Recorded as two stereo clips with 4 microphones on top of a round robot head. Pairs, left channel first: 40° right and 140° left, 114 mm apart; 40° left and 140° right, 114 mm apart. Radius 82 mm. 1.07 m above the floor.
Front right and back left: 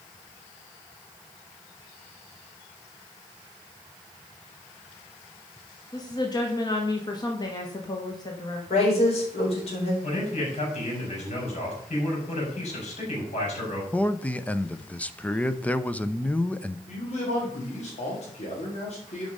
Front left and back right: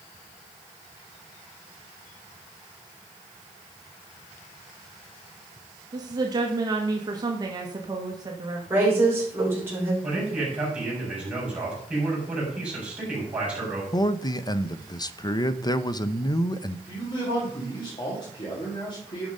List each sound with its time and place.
5.9 s a woman speaking: 90° right, 1.5 m
8.7 s a woman speaking: 70° right, 4.5 m
10.0 s a man speaking: 60° right, 5.5 m
13.9 s a man speaking: 30° left, 0.7 m
16.9 s a man speaking: 10° right, 2.5 m